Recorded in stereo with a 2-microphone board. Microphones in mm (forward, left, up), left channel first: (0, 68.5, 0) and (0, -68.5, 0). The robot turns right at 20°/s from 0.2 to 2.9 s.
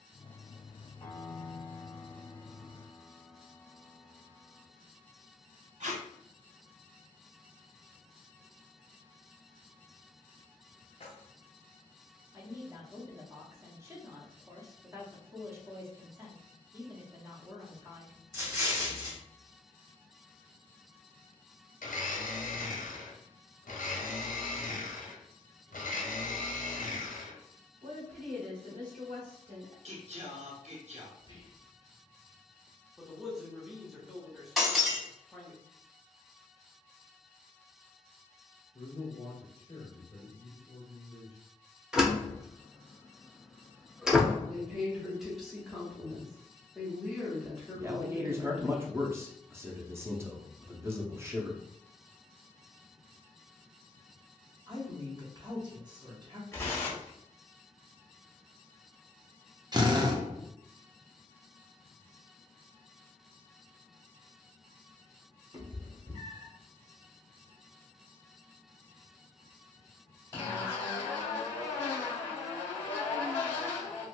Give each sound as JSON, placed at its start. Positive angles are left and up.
{"t": 1.0, "sound": "a piano", "azimuth_deg": 145, "distance_m": 1.5}
{"t": 5.8, "sound": "tape being pulled", "side_deg": -60, "distance_m": 0.7}
{"t": 11.0, "sound": "keys jangling", "side_deg": 45, "distance_m": 0.8}
{"t": 12.3, "sound": "a woman speaking", "side_deg": -20, "distance_m": 0.8}
{"t": 18.3, "sound": "an explosion", "side_deg": -20, "distance_m": 1.7}
{"t": 21.8, "sound": "a blender", "side_deg": 85, "distance_m": 0.7}
{"t": 27.8, "sound": "a woman speaking", "side_deg": -65, "distance_m": 1.5}
{"t": 29.9, "sound": "singing", "side_deg": -55, "distance_m": 1.1}
{"t": 31.2, "sound": "whispering", "side_deg": 35, "distance_m": 0.8}
{"t": 33.0, "sound": "a man speaking", "side_deg": 0, "distance_m": 1.0}
{"t": 34.6, "sound": "breaking glass", "side_deg": 0, "distance_m": 1.2}
{"t": 38.7, "sound": "a man speaking", "side_deg": 30, "distance_m": 1.1}
{"t": 41.9, "sound": "a door slam", "side_deg": -5, "distance_m": 0.6}
{"t": 44.5, "sound": "a woman speaking", "side_deg": 0, "distance_m": 1.0}
{"t": 47.7, "sound": "a man speaking", "side_deg": -20, "distance_m": 0.6}
{"t": 54.7, "sound": "a woman speaking", "side_deg": -30, "distance_m": 0.9}
{"t": 56.5, "sound": "tearing paper", "side_deg": 20, "distance_m": 1.0}
{"t": 59.7, "sound": "a drill", "side_deg": -30, "distance_m": 0.5}
{"t": 65.5, "sound": "a cat meowing", "side_deg": -35, "distance_m": 0.7}
{"t": 70.3, "sound": "a zipper", "side_deg": 15, "distance_m": 1.4}